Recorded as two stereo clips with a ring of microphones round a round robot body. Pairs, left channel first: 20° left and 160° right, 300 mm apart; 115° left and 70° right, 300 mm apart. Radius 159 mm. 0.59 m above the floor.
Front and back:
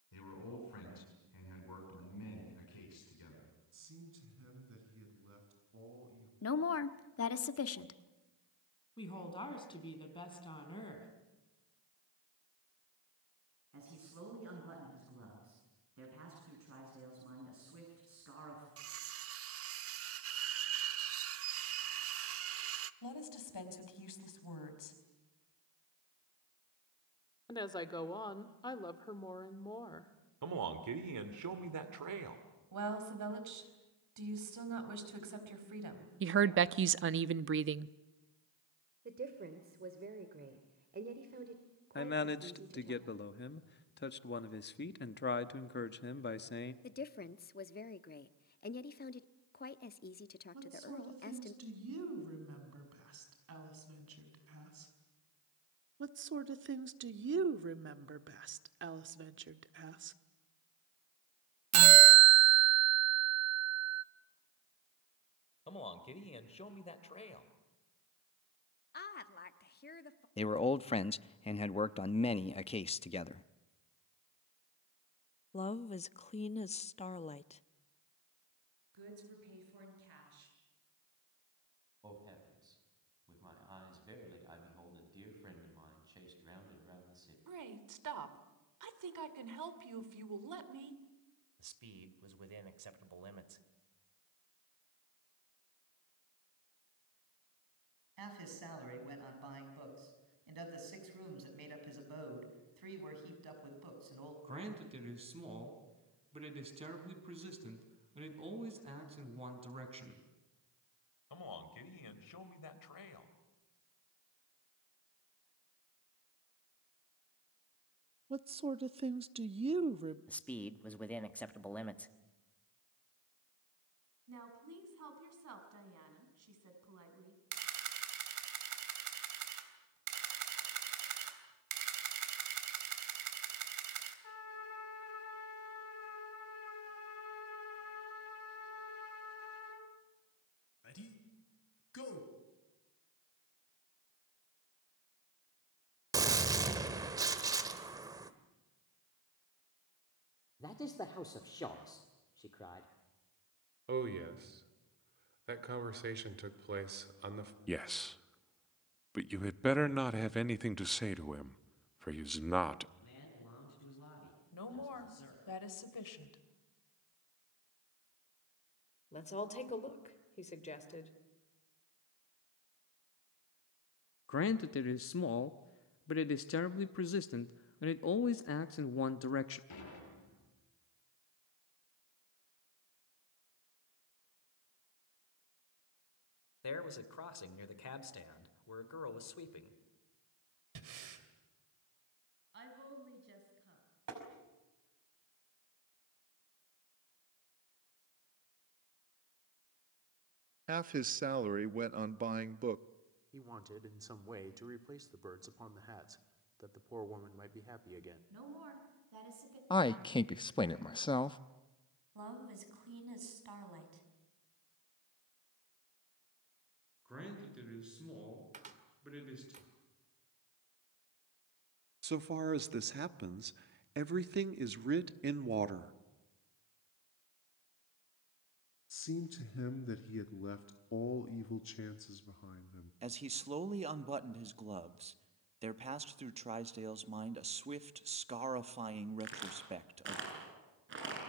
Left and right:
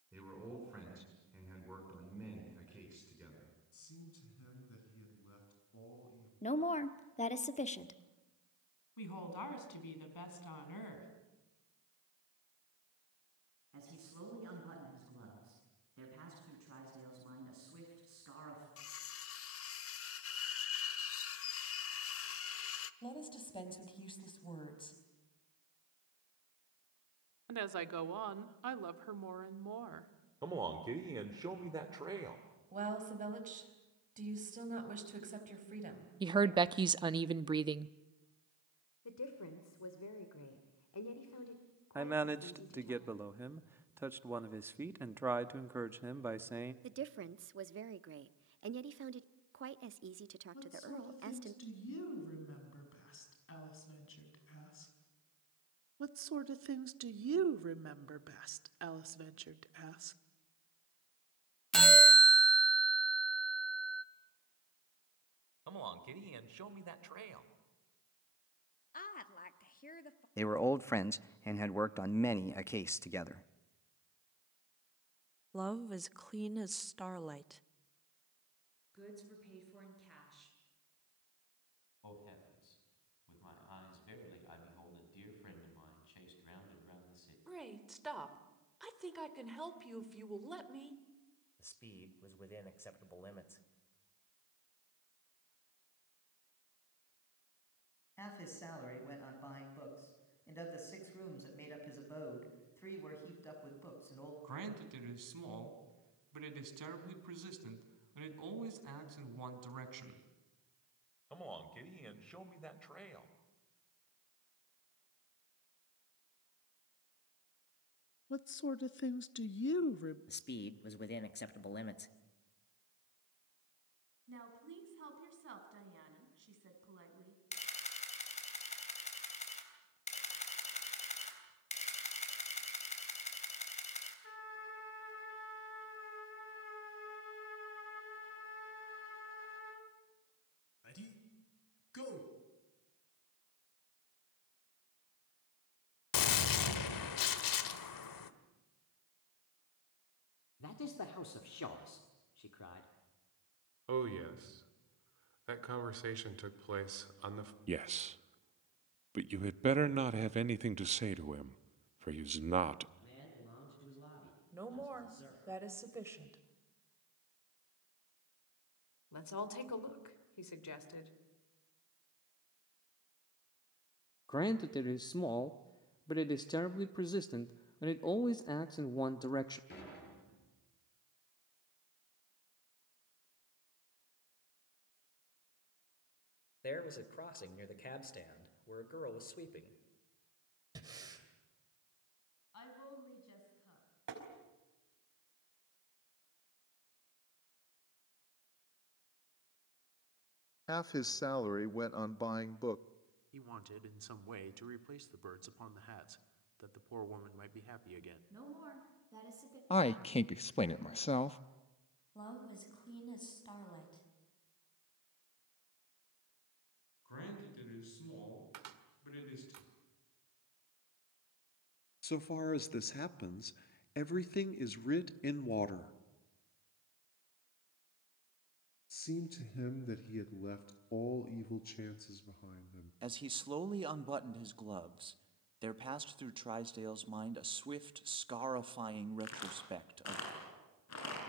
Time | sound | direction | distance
0.1 | a man speaking | 20° left | 7 m
3.7 | a man speaking | 155° left | 7 m
6.4 | a woman speaking | 50° left | 1.3 m
9.0 | a woman speaking | 95° left | 5 m
13.7 | a man speaking | 115° right | 7.5 m
18.8 | cutlery clinking | 160° left | 0.9 m
23.0 | a woman speaking | 40° left | 4.5 m
27.5 | a woman speaking | 55° right | 1.6 m
30.4 | a man speaking | 145° right | 2 m
32.7 | a woman speaking | 130° right | 4.5 m
36.2 | a woman speaking | 135° right | 0.7 m
39.0 | a woman speaking | 145° left | 2 m
42.0 | a man speaking | 10° left | 1.2 m
46.8 | a woman speaking | 30° right | 0.9 m
50.5 | a woman speaking | 160° left | 5.5 m
56.0 | a woman speaking | 110° right | 1.3 m
61.7 | a bell | 160° right | 0.7 m
65.7 | a man speaking | 45° right | 2 m
68.9 | a woman speaking | 65° left | 1.5 m
70.4 | a man speaking | 45° left | 0.6 m
75.5 | a woman speaking | 20° left | 0.6 m
78.9 | a woman speaking | 160° right | 9 m
82.0 | a man speaking | 125° left | 5.5 m
87.5 | a woman speaking | 155° right | 2.5 m
91.6 | a man speaking | 165° right | 2.5 m
98.2 | a man speaking | 165° right | 6.5 m
104.4 | a man speaking | 85° right | 5 m
111.3 | a man speaking | 25° left | 3 m
118.3 | a woman speaking | 140° left | 0.8 m
120.3 | a man speaking | 105° left | 1.4 m
124.3 | a woman speaking | 120° right | 5.5 m
127.5 | a camera shutter | straight behind | 3.5 m
134.2 | a trumpet | 65° left | 3.5 m
140.8 | a man speaking | 70° left | 4 m
146.1 | a gunshot | 125° left | 1.5 m
150.6 | a man speaking | 100° left | 1.8 m
153.9 | a man speaking | 105° right | 2.5 m
157.7 | a man speaking | 65° right | 0.7 m
163.0 | a man speaking | 60° left | 7.5 m
164.5 | a woman speaking | 15° left | 3 m
169.1 | a woman speaking | 90° left | 2.5 m
174.3 | a man speaking | 40° left | 0.7 m
179.7 | dishes clattering | 55° left | 9.5 m
186.6 | a man speaking | 50° left | 2.5 m
190.8 | breathing | 145° right | 3 m
192.5 | a woman speaking | 150° left | 4.5 m
194.1 | tapping | 120° right | 5 m
200.7 | a man speaking | straight behind | 0.6 m
203.3 | a man speaking | 80° right | 1.7 m
208.3 | a woman speaking | 145° right | 7 m
209.7 | a man speaking | 75° left | 0.6 m
212.2 | a woman speaking | 170° right | 5.5 m
217.1 | a man speaking | 115° left | 8.5 m
218.5 | a cupboard door | 95° right | 2 m
222.0 | a man speaking | 160° left | 1.0 m
228.9 | a man speaking | 60° left | 1.0 m
233.0 | a man speaking | 120° right | 1.1 m
239.2 | a crack | 150° left | 7.5 m